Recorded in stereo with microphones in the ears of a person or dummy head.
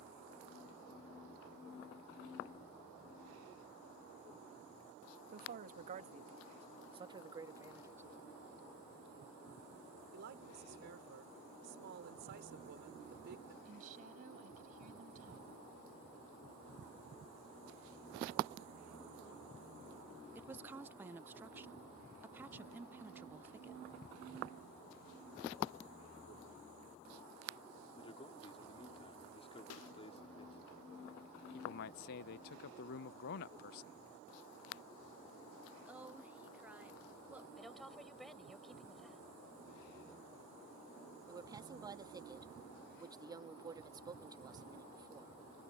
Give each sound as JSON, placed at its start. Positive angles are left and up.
{"t": 5.3, "sound": "a man speaking", "side_deg": -55}
{"t": 10.1, "sound": "a woman speaking", "side_deg": -65}
{"t": 13.7, "sound": "a woman speaking", "side_deg": -45}
{"t": 20.4, "sound": "a woman speaking", "side_deg": -10}
{"t": 28.0, "sound": "a man speaking", "side_deg": 35}
{"t": 29.7, "sound": "a snare drum", "side_deg": 85}
{"t": 31.5, "sound": "a man speaking", "side_deg": 50}
{"t": 35.9, "sound": "a woman speaking", "side_deg": -10}
{"t": 37.6, "sound": "a woman speaking", "side_deg": 5}
{"t": 41.3, "sound": "a woman speaking", "side_deg": -20}